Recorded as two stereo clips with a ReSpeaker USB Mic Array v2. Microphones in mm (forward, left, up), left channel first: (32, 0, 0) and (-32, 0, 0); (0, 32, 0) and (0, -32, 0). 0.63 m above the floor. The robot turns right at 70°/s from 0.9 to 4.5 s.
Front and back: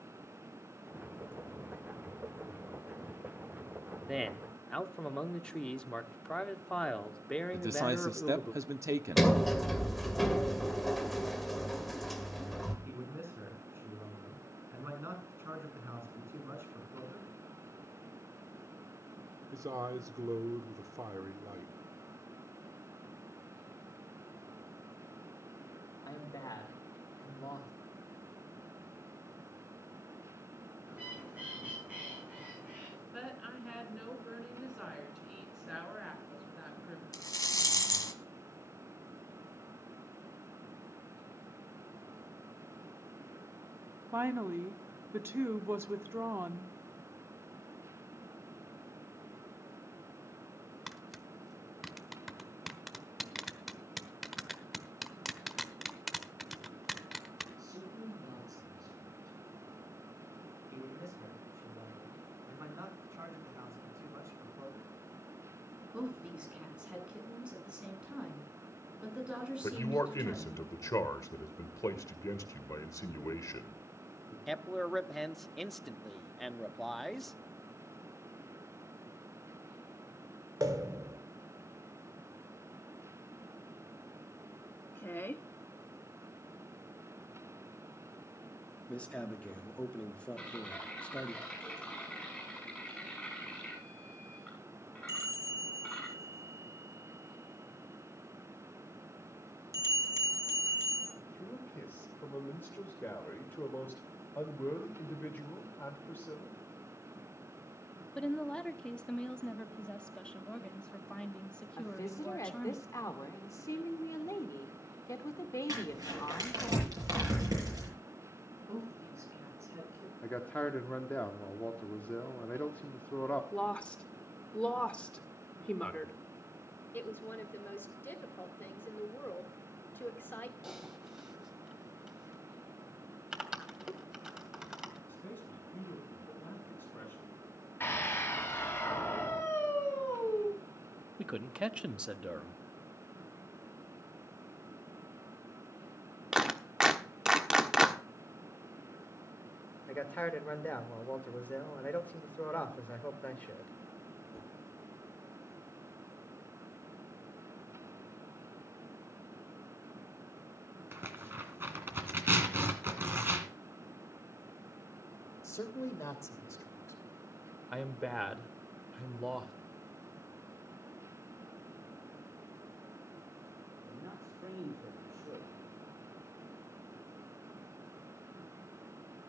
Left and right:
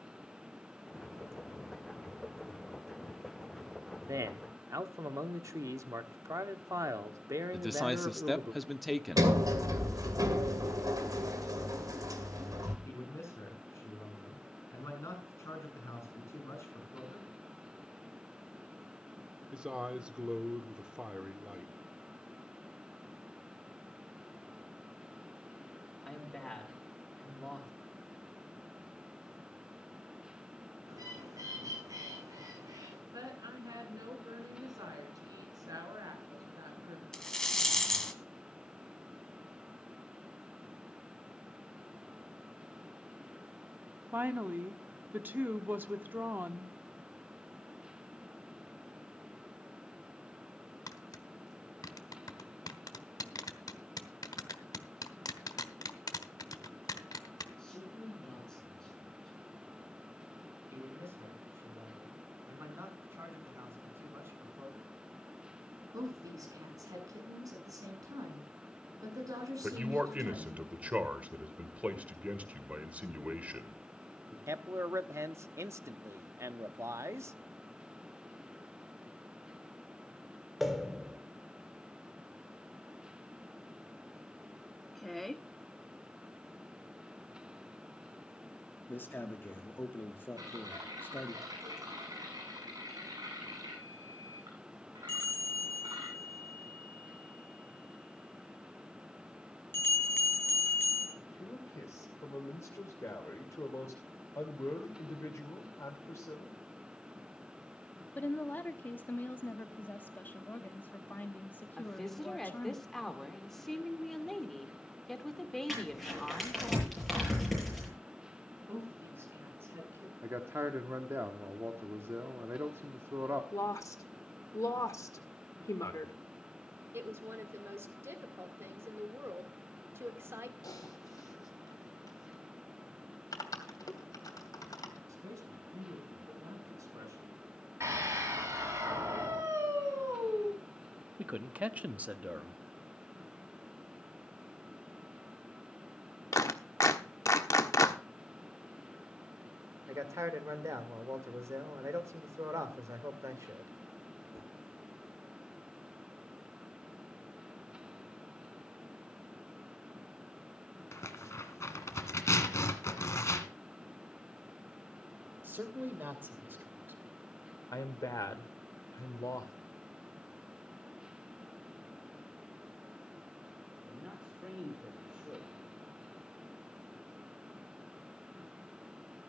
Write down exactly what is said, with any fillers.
Then, out from among the trees marked private files bearing the decisive step has been taken. You would miss her, she rumbled. I might not charge at the house be too much for Clover. His eyes glowed with a fiery light. I am bad and lost. But I had no burning desire to eat sour apples without pruning. Finally, the tube was withdrawn. Simply nonsense. He would miss her, she rumbled. And might not charge at the house be too much for Clover? Both these cats had kittens at the same time, but the Dodgers. But you are innocent of the charge that has been placed against you by insinuation. Kepler repents instantly and replies, Okay. Miss Abigail, opening the front door, started. A pure kiss from a minstrel's gallery to a most unworthy individual, Aunt Priscilla? But in the latter case, the males never possess special organs for finding secure or charming. A visitor at this hour, and seemingly a lady, yet with a baby in her arms. Both these cats had kittens. I got tired and run down while Walter was ill, and I don't seem to throw it up. Lost. Lost, he muttered. It was one of the most difficult things in the world to excite. His face was beautiful, but lacked expression. We couldn't catch him, said Durham. I got tired and run down while Walter was ill, and I don't seem to throw it off as I hoped I should. Certainly not, said Mister Brooksby. I am bad. I am lost. But not strange that you should.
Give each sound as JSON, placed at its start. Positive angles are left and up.
{"t": 4.1, "sound": "a man speaking", "azimuth_deg": -105, "distance_m": 1.1}
{"t": 7.5, "sound": "a man speaking", "azimuth_deg": 180, "distance_m": 0.9}
{"t": 9.2, "sound": "a sliding door", "azimuth_deg": -90, "distance_m": 2.5}
{"t": 12.8, "sound": "a man speaking", "azimuth_deg": 130, "distance_m": 6.0}
{"t": 19.5, "sound": "a man speaking", "azimuth_deg": -165, "distance_m": 1.3}
{"t": 26.1, "sound": "a man speaking", "azimuth_deg": 5, "distance_m": 4.5}
{"t": 30.9, "sound": "a bird", "azimuth_deg": -115, "distance_m": 7.0}
{"t": 33.1, "sound": "a woman speaking", "azimuth_deg": -100, "distance_m": 7.0}
{"t": 37.1, "sound": "a rattle", "azimuth_deg": 10, "distance_m": 2.0}
{"t": 44.1, "sound": "a woman speaking", "azimuth_deg": -145, "distance_m": 1.1}
{"t": 50.9, "sound": "tapping", "azimuth_deg": 90, "distance_m": 1.2}
{"t": 57.6, "sound": "a man speaking", "azimuth_deg": 165, "distance_m": 6.5}
{"t": 60.7, "sound": "a man speaking", "azimuth_deg": -140, "distance_m": 5.5}
{"t": 65.9, "sound": "a woman speaking", "azimuth_deg": -110, "distance_m": 6.5}
{"t": 69.6, "sound": "a man speaking", "azimuth_deg": -25, "distance_m": 1.9}
{"t": 74.5, "sound": "a man speaking", "azimuth_deg": -90, "distance_m": 0.7}
{"t": 80.6, "sound": "a pop", "azimuth_deg": 180, "distance_m": 1.6}
{"t": 85.0, "sound": "a woman speaking", "azimuth_deg": 0, "distance_m": 1.1}
{"t": 88.9, "sound": "a man speaking", "azimuth_deg": 55, "distance_m": 1.4}
{"t": 90.4, "sound": "typing on a keyboard", "azimuth_deg": -75, "distance_m": 8.5}
{"t": 95.1, "sound": "a bell", "azimuth_deg": 145, "distance_m": 3.5}
{"t": 101.2, "sound": "a man speaking", "azimuth_deg": 50, "distance_m": 2.5}
{"t": 108.2, "sound": "a woman speaking", "azimuth_deg": 60, "distance_m": 1.3}
{"t": 111.8, "sound": "a woman speaking", "azimuth_deg": 5, "distance_m": 2.0}
{"t": 115.7, "sound": "crumpling", "azimuth_deg": 180, "distance_m": 9.0}
{"t": 118.7, "sound": "a woman speaking", "azimuth_deg": -140, "distance_m": 7.0}
{"t": 120.2, "sound": "a man speaking", "azimuth_deg": -60, "distance_m": 1.2}
{"t": 123.5, "sound": "a woman speaking", "azimuth_deg": 65, "distance_m": 1.8}
{"t": 126.9, "sound": "a woman speaking", "azimuth_deg": -50, "distance_m": 2.0}
{"t": 130.6, "sound": "typing on a keyboard", "azimuth_deg": 100, "distance_m": 2.5}
{"t": 135.1, "sound": "a man speaking", "azimuth_deg": -65, "distance_m": 5.5}
{"t": 137.8, "sound": "a scream", "azimuth_deg": -60, "distance_m": 5.5}
{"t": 141.2, "sound": "a man speaking", "azimuth_deg": -130, "distance_m": 0.6}
{"t": 146.3, "sound": "a clap", "azimuth_deg": 100, "distance_m": 1.3}
{"t": 149.9, "sound": "a man speaking", "azimuth_deg": -65, "distance_m": 2.0}
{"t": 154.3, "sound": "dishes clattering", "azimuth_deg": -90, "distance_m": 8.5}
{"t": 160.9, "sound": "tearing paper", "azimuth_deg": 130, "distance_m": 1.9}
{"t": 165.4, "sound": "a man speaking", "azimuth_deg": -35, "distance_m": 2.5}
{"t": 167.7, "sound": "a man speaking", "azimuth_deg": 95, "distance_m": 2.0}
{"t": 173.8, "sound": "a man speaking", "azimuth_deg": -165, "distance_m": 2.0}